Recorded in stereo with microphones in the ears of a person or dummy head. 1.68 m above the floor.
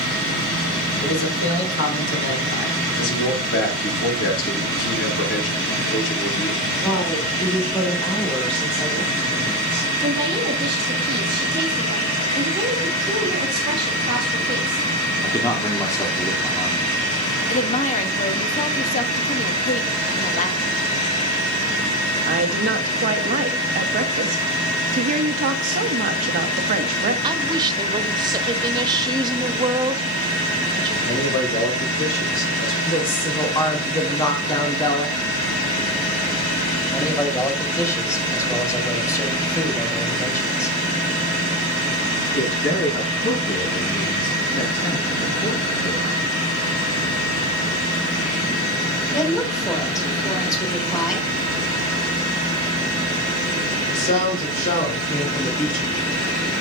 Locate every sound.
1.0 s a man speaking: 75° left (ahead or behind), 4 m; by 2.8 s 70° left (ahead or behind), 2.5 m
3.0 s a man speaking: 55° left (ahead or behind), 5 m
6.8 s a woman speaking: 15° left (ahead or behind), 2 m
10.0 s a woman speaking: 25° right (ahead or behind), 2.5 m
15.2 s a man speaking: 15° left (ahead or behind), 1.2 m
17.5 s a woman speaking: 45° left (ahead or behind), 0.7 m
22.3 s a woman speaking: 40° right (ahead or behind), 1.0 m
27.2 s a woman speaking: 25° right (ahead or behind), 0.9 m
31.0 s a man speaking: 85° left, 3 m
32.9 s a woman speaking: 30° left (ahead or behind), 1.4 m
36.9 s a man speaking: 15° left (ahead or behind), 1.7 m
42.3 s a man speaking: 70° left (ahead or behind), 4 m
49.1 s a woman speaking: 20° left (ahead or behind), 1.9 m
53.9 s a man speaking: 50° left (ahead or behind), 2 m